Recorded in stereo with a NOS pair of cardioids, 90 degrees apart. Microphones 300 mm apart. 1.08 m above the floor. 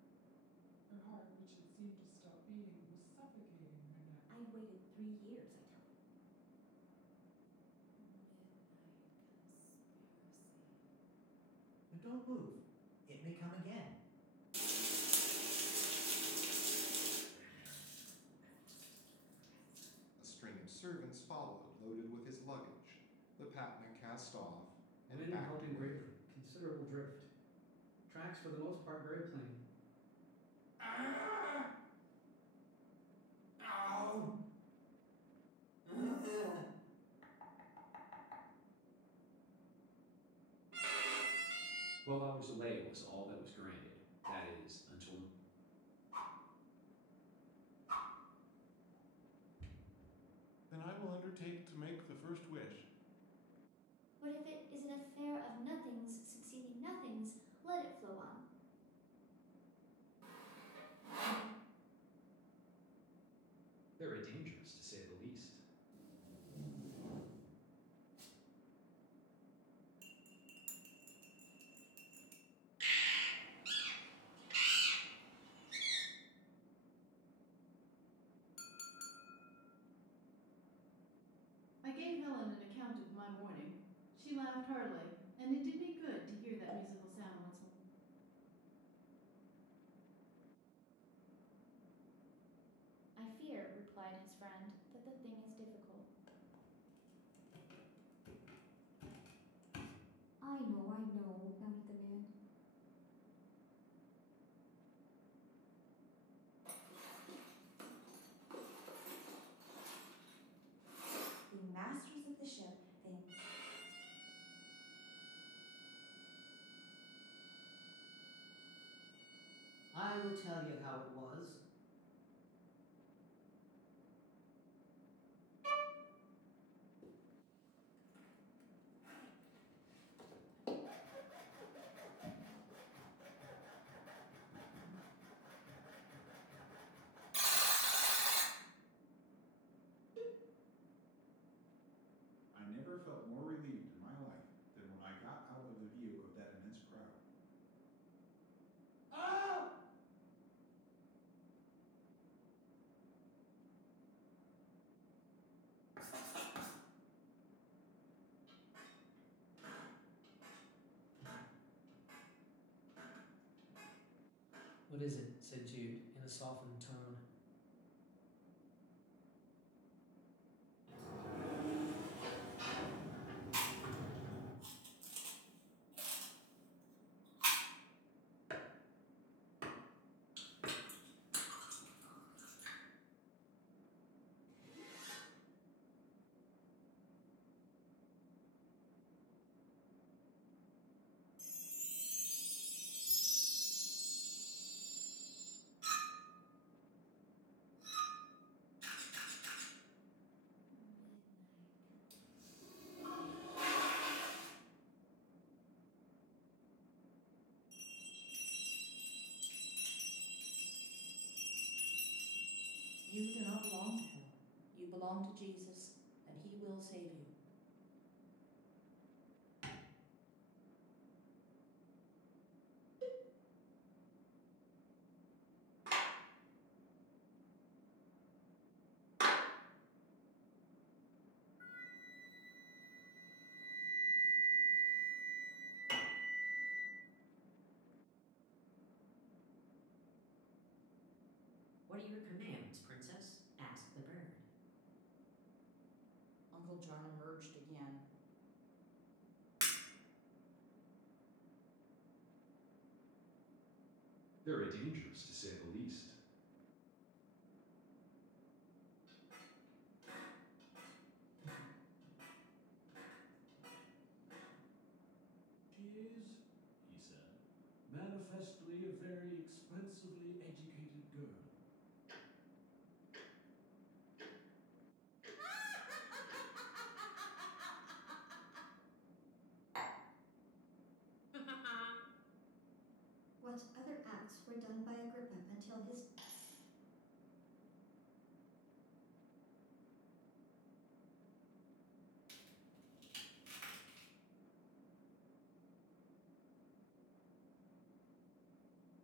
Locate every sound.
0.9 s a woman speaking: 60° right, 1.3 m
4.3 s a woman speaking: 65° right, 1.4 m
7.9 s whispering: 45° right, 0.7 m
11.9 s a man speaking: 35° right, 1.1 m
14.5 s frying: 20° right, 0.5 m
17.3 s a running tap: 70° right, 1.3 m
20.2 s a man speaking: 35° left, 0.6 m
25.1 s a man speaking: 45° right, 0.6 m
30.8 s a shout: 15° right, 0.9 m
37.2 s knocking: 20° left, 0.7 m
40.7 s a violin: 40° right, 0.5 m
42.1 s a man speaking: 30° right, 0.6 m
44.2 s a whoosh: 50° right, 1.2 m
50.7 s a man speaking: 65° left, 0.5 m
54.2 s a woman speaking: 20° right, 0.9 m
60.2 s sawing: 65° right, 0.5 m
64.0 s a man speaking: 30° right, 0.9 m
65.9 s tape being pulled: 35° right, 0.7 m
70.0 s cutlery clinking: 70° right, 0.6 m
72.8 s a bird: 60° right, 0.8 m
78.6 s a clink: 50° left, 0.5 m
81.8 s a woman speaking: 60° right, 0.7 m
86.7 s a pop: 70° right, 1.3 m
93.2 s a woman speaking: 20° right, 0.7 m
96.3 s a squeak: 55° left, 0.5 m
100.4 s a woman speaking: 5° right, 1.2 m
106.7 s dishes clattering: 60° right, 0.9 m
111.5 s a woman speaking: 70° right, 1.1 m
113.3 s a violin: 55° right, 0.9 m
119.9 s a man speaking: 15° right, 1.2 m
125.6 s a violin: 25° right, 0.5 m
127.0 s a zipper: 10° left, 0.8 m
130.8 s scissors: 5° right, 0.7 m
137.3 s a buzzer: 20° right, 0.5 m
140.2 s a cowbell: 60° right, 1.2 m
142.5 s a man speaking: 65° right, 1.4 m
149.1 s a scream: 50° right, 1.2 m
156.0 s writing: 45° right, 1.0 m
158.5 s a squeak: 50° right, 0.8 m
164.9 s a man speaking: 20° left, 0.6 m
170.9 s a sliding door: 25° right, 0.9 m
173.5 s chewing: 70° right, 0.9 m
178.5 s chopping: 45° right, 0.9 m
180.4 s chewing: 70° right, 1.4 m
184.5 s a zipper: 10° right, 0.9 m
191.4 s a chime: straight ahead, 0.6 m
195.8 s a clink: 40° right, 0.5 m
198.8 s a camera shutter: 65° right, 1.4 m
200.7 s whispering: 50° right, 1.2 m
202.1 s a toilet flushing: 20° right, 0.9 m
207.7 s a bell: 10° right, 0.7 m
213.1 s a woman speaking: 30° right, 0.6 m
219.6 s tapping: 55° right, 0.8 m
223.0 s a cowbell: 70° right, 0.8 m
225.9 s a clap: 35° right, 0.9 m
231.6 s a flute: 30° right, 1.0 m
235.9 s a piano: 25° right, 1.0 m
241.9 s a woman speaking: 60° right, 0.9 m
246.5 s a woman speaking: 65° right, 0.7 m
249.6 s breaking glass: 10° right, 0.7 m
254.4 s a man speaking: 70° right, 1.5 m
259.1 s a squeak: 50° right, 1.2 m
265.7 s a man speaking: 65° right, 1.4 m
272.1 s ticking: 30° right, 0.9 m
275.4 s laughter: straight ahead, 0.8 m
279.8 s tapping: 65° right, 0.8 m
281.3 s laughter: 45° left, 0.5 m
283.4 s a woman speaking: 60° right, 0.9 m
286.2 s a dropped coin: 20° right, 1.1 m
292.3 s a crack: 70° right, 1.3 m